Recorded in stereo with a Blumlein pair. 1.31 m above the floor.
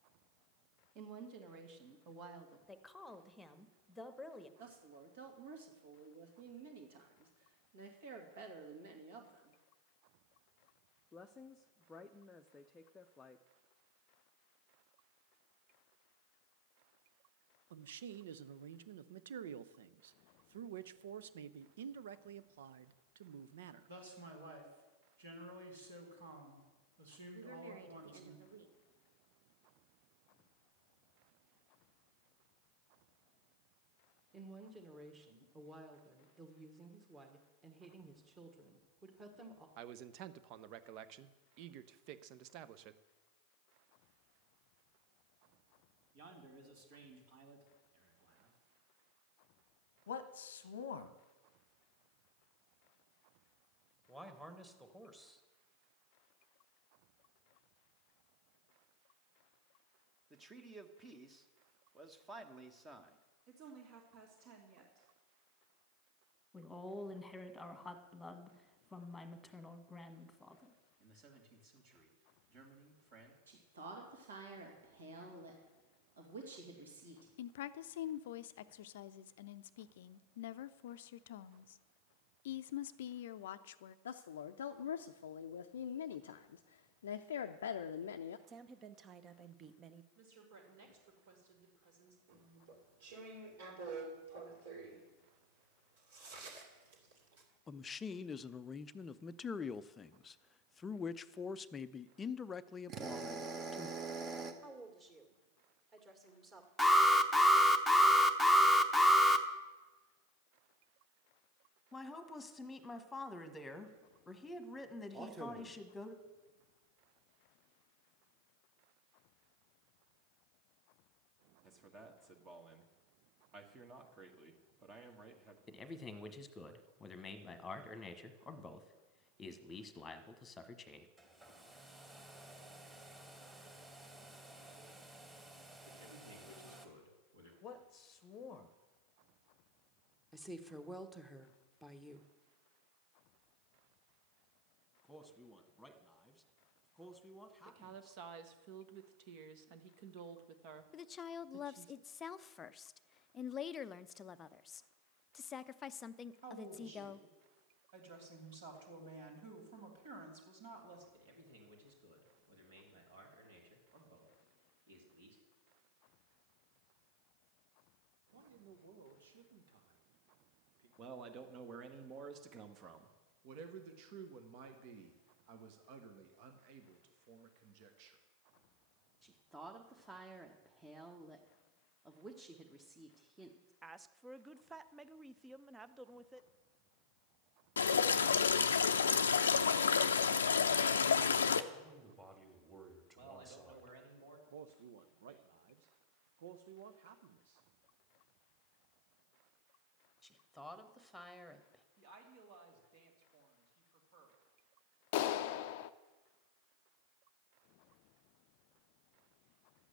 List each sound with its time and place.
0.9 s a woman speaking: 40° right, 1.9 m
2.7 s a woman speaking: 5° left, 1.1 m
4.6 s a man speaking: 55° right, 2 m
11.1 s a woman speaking: 15° left, 0.6 m
17.7 s a man speaking: 60° right, 0.5 m
23.9 s a man speaking: 65° right, 3 m
27.3 s a woman speaking: 70° right, 1.2 m
34.3 s a woman speaking: 15° right, 1.7 m
39.8 s a man speaking: 40° right, 0.7 m
46.1 s a man speaking: 55° right, 2.5 m
50.1 s a man speaking: 65° left, 0.8 m
54.1 s a man speaking: 5° right, 1.6 m
60.3 s a man speaking: 15° right, 1.1 m
63.5 s a woman speaking: 45° right, 2 m
66.5 s a woman speaking: 10° left, 1.4 m
71.0 s a man speaking: 45° right, 2.5 m
73.5 s a woman speaking: 70° right, 2.5 m
77.4 s a woman speaking: 55° left, 0.5 m
84.0 s a man speaking: 65° left, 0.5 m
88.5 s a woman speaking: 25° right, 0.9 m
90.2 s a woman speaking: 60° right, 2.5 m
92.3 s chewing: 60° right, 2.5 m
97.7 s a man speaking: 20° left, 0.5 m
102.9 s a drill: 30° right, 1.3 m
104.6 s a woman speaking: 20° right, 2 m
106.8 s an alarm: straight ahead, 0.9 m
111.9 s a woman speaking: 10° left, 1.3 m
115.1 s a man speaking: 15° right, 1.3 m
121.6 s a man speaking: 25° right, 1.4 m
125.7 s a man speaking: 15° left, 1.2 m
131.2 s a hair dryer: 15° right, 2.5 m
135.9 s a man speaking: 70° right, 3 m
137.6 s a man speaking: 30° left, 0.8 m
140.3 s a woman speaking: 5° right, 1.1 m
145.0 s a man speaking: straight ahead, 1.7 m
147.7 s a woman speaking: 45° right, 1.1 m
150.9 s a woman speaking: 20° left, 0.5 m
156.4 s a woman speaking: 60° right, 3 m
161.1 s a man speaking: 65° right, 3 m
168.3 s a man speaking: 65° right, 1.5 m
171.0 s a man speaking: 35° right, 1.0 m
173.4 s a man speaking: 45° right, 1.2 m
179.2 s a woman speaking: 10° right, 1.0 m
183.8 s a woman speaking: 10° right, 0.7 m
187.8 s dripping: 70° left, 0.5 m
191.7 s a man speaking: 15° right, 2 m
193.2 s a man speaking: 60° right, 2.5 m
194.5 s a man speaking: 60° right, 0.6 m
200.2 s a woman speaking: straight ahead, 1.4 m
202.0 s a woman speaking: 50° right, 2.5 m
205.1 s a clap: 50° left, 0.5 m